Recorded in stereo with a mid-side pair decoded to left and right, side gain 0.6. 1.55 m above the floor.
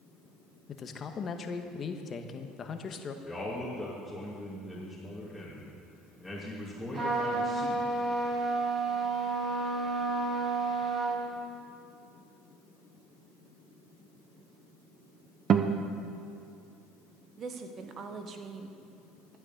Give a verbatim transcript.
With this complimentary leave-taking, the hunter strode. They all looked up, saw him and his mother enter. As he was going to find a seat. This had been all a dream.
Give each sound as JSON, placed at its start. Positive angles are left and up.
{"t": 0.7, "sound": "a man speaking", "azimuth_deg": 40, "distance_m": 1.4}
{"t": 3.2, "sound": "a man speaking", "azimuth_deg": 5, "distance_m": 2.5}
{"t": 6.9, "sound": "a trumpet", "azimuth_deg": -40, "distance_m": 5.5}
{"t": 15.5, "sound": "a guitar", "azimuth_deg": -45, "distance_m": 0.9}
{"t": 17.4, "sound": "a woman speaking", "azimuth_deg": -45, "distance_m": 1.4}